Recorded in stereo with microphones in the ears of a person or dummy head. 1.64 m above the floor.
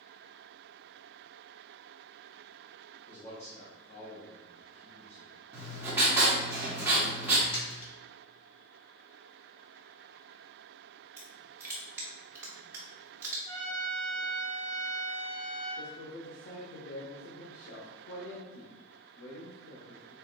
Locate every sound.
3.1 s a man speaking: 15° left (ahead or behind), 1.5 m
5.5 s writing: 10° right (ahead or behind), 1.1 m
7.5 s a splash: 80° left, 2.0 m
11.2 s crushing: 10° right (ahead or behind), 0.8 m
13.5 s a trumpet: 5° right (ahead or behind), 1.6 m
15.8 s a man speaking: 55° left (ahead or behind), 0.8 m